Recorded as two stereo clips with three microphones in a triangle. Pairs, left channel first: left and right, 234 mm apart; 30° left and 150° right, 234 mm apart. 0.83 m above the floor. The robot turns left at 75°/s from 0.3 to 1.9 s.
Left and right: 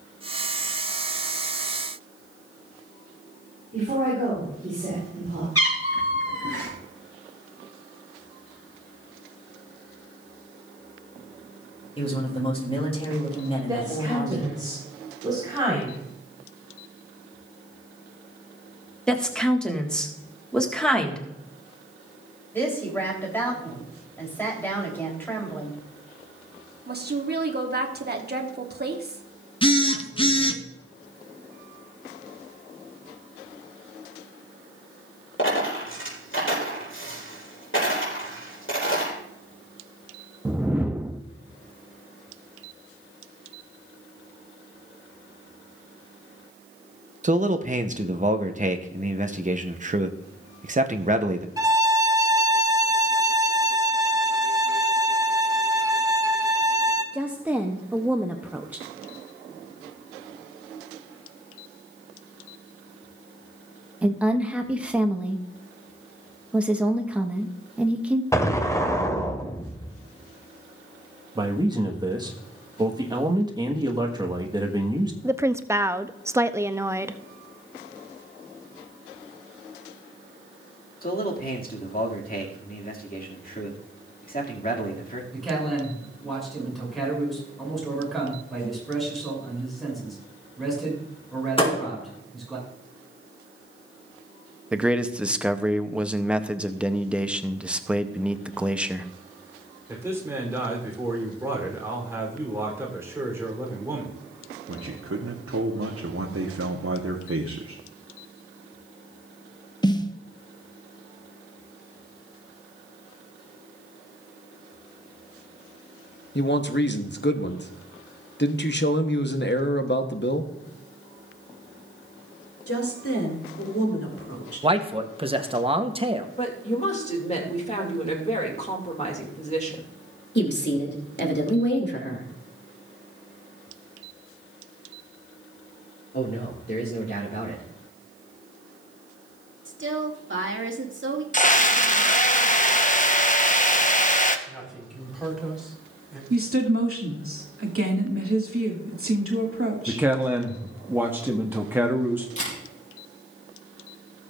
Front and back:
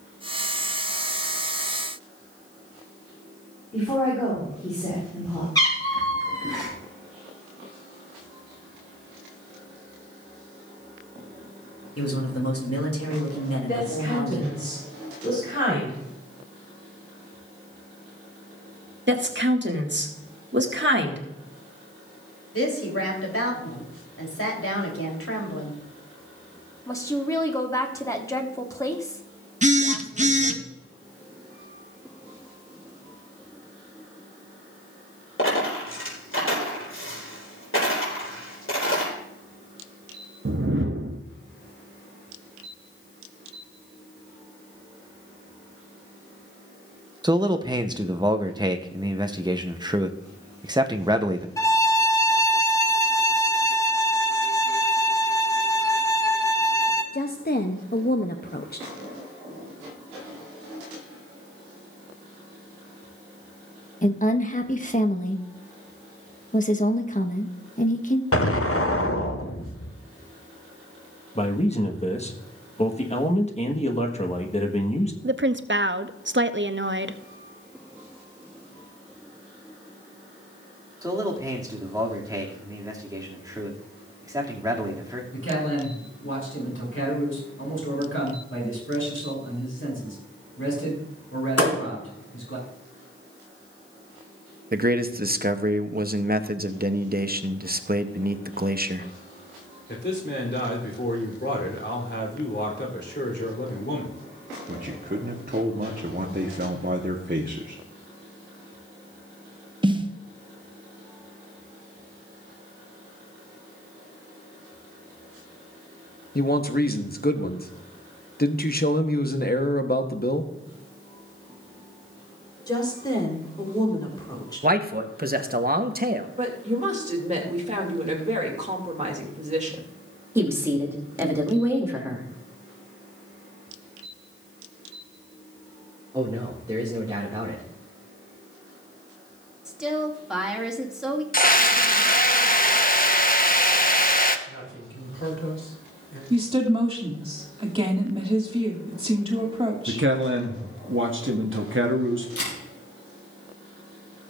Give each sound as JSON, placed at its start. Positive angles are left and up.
{"t": 3.7, "sound": "a woman speaking", "azimuth_deg": -30, "distance_m": 7.0}
{"t": 5.5, "sound": "a cat meowing", "azimuth_deg": 105, "distance_m": 5.0}
{"t": 12.0, "sound": "a man speaking", "azimuth_deg": 25, "distance_m": 3.0}
{"t": 13.7, "sound": "a woman speaking", "azimuth_deg": -15, "distance_m": 4.5}
{"t": 19.1, "sound": "a woman speaking", "azimuth_deg": 175, "distance_m": 1.8}
{"t": 22.5, "sound": "a woman speaking", "azimuth_deg": 10, "distance_m": 3.5}
{"t": 26.9, "sound": "a woman speaking", "azimuth_deg": -45, "distance_m": 1.5}
{"t": 29.6, "sound": "a phone buzzing", "azimuth_deg": 155, "distance_m": 0.9}
{"t": 35.4, "sound": "a dropped coin", "azimuth_deg": 60, "distance_m": 4.5}
{"t": 40.5, "sound": "a whoosh", "azimuth_deg": -175, "distance_m": 0.6}
{"t": 47.2, "sound": "a man speaking", "azimuth_deg": -95, "distance_m": 0.8}
{"t": 51.6, "sound": "a violin", "azimuth_deg": -30, "distance_m": 1.1}
{"t": 57.1, "sound": "a woman speaking", "azimuth_deg": -10, "distance_m": 0.8}
{"t": 64.0, "sound": "a woman speaking", "azimuth_deg": -10, "distance_m": 1.1}
{"t": 68.3, "sound": "an explosion", "azimuth_deg": 15, "distance_m": 1.1}
{"t": 71.3, "sound": "a man speaking", "azimuth_deg": -25, "distance_m": 1.3}
{"t": 75.2, "sound": "a woman speaking", "azimuth_deg": -170, "distance_m": 0.6}
{"t": 81.0, "sound": "a man speaking", "azimuth_deg": 135, "distance_m": 2.0}
{"t": 85.3, "sound": "a man speaking", "azimuth_deg": 0, "distance_m": 6.5}
{"t": 91.6, "sound": "a thud", "azimuth_deg": 25, "distance_m": 3.0}
{"t": 94.7, "sound": "a man speaking", "azimuth_deg": -175, "distance_m": 0.8}
{"t": 99.9, "sound": "a man speaking", "azimuth_deg": -10, "distance_m": 3.0}
{"t": 104.7, "sound": "a man speaking", "azimuth_deg": -100, "distance_m": 1.2}
{"t": 109.8, "sound": "a snare drum", "azimuth_deg": 155, "distance_m": 0.7}
{"t": 116.3, "sound": "a man speaking", "azimuth_deg": 65, "distance_m": 1.0}
{"t": 122.7, "sound": "a woman speaking", "azimuth_deg": 100, "distance_m": 3.5}
{"t": 124.6, "sound": "a man speaking", "azimuth_deg": -145, "distance_m": 0.9}
{"t": 126.4, "sound": "a woman speaking", "azimuth_deg": 150, "distance_m": 2.5}
{"t": 130.3, "sound": "a woman speaking", "azimuth_deg": 130, "distance_m": 2.5}
{"t": 136.1, "sound": "a man speaking", "azimuth_deg": 140, "distance_m": 2.0}
{"t": 139.7, "sound": "a woman speaking", "azimuth_deg": -65, "distance_m": 2.0}
{"t": 141.3, "sound": "a scream", "azimuth_deg": 55, "distance_m": 0.9}
{"t": 144.5, "sound": "a man speaking", "azimuth_deg": 0, "distance_m": 4.5}
{"t": 146.3, "sound": "a woman speaking", "azimuth_deg": -85, "distance_m": 2.5}
{"t": 149.9, "sound": "a man speaking", "azimuth_deg": -170, "distance_m": 1.1}
{"t": 152.4, "sound": "a camera shutter", "azimuth_deg": 30, "distance_m": 4.5}